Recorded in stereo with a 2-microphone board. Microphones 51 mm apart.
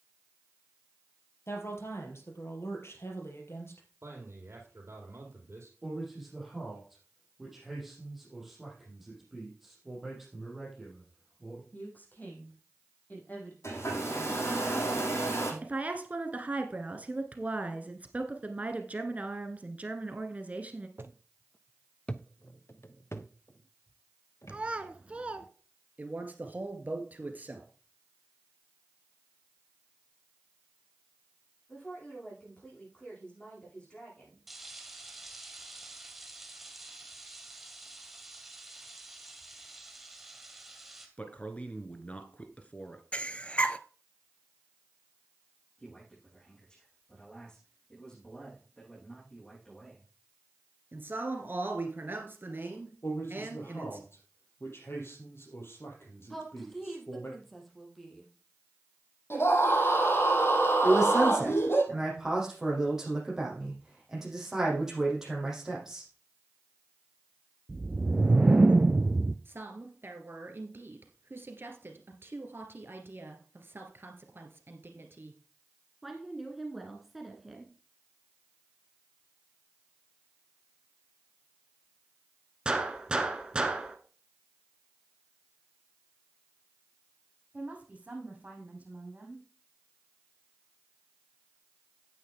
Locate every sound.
1.5 s a woman speaking: 65° left (ahead or behind), 3 m
4.0 s a man speaking: 65° right (ahead or behind), 3.5 m
5.8 s a man speaking: 5° right (ahead or behind), 5 m
11.7 s a woman speaking: 40° left (ahead or behind), 4.5 m
13.6 s a hair dryer: 70° left (ahead or behind), 4.5 m
15.6 s a woman speaking: 30° right (ahead or behind), 1.5 m
21.0 s footsteps: 55° right (ahead or behind), 1.0 m; by 24.6 s 75° left (ahead or behind), 2.5 m
24.5 s a child speaking: 25° right (ahead or behind), 0.7 m
26.0 s a man speaking: 35° right (ahead or behind), 2 m
31.7 s a woman speaking: 25° left (ahead or behind), 7 m
34.5 s frying: 5° right (ahead or behind), 1.9 m
41.2 s a man speaking: 25° left (ahead or behind), 1.4 m
43.1 s breathing: 25° left (ahead or behind), 0.6 m
45.8 s a man speaking: 20° left (ahead or behind), 6.5 m
50.9 s a man speaking: 45° right (ahead or behind), 1.9 m
53.0 s a man speaking: 60° left (ahead or behind), 4 m
56.3 s a woman speaking: 5° left (ahead or behind), 3 m
59.3 s a scream: 55° left (ahead or behind), 5 m
60.8 s a man speaking: 10° right (ahead or behind), 6 m
67.7 s a whoosh: 25° right (ahead or behind), 0.6 m
69.5 s a woman speaking: 50° right (ahead or behind), 2.5 m
76.0 s a woman speaking: centre (ahead or behind), 1.6 m
82.7 s a gunshot: 20° right (ahead or behind), 1.3 m
87.5 s a woman speaking: 30° right (ahead or behind), 6.5 m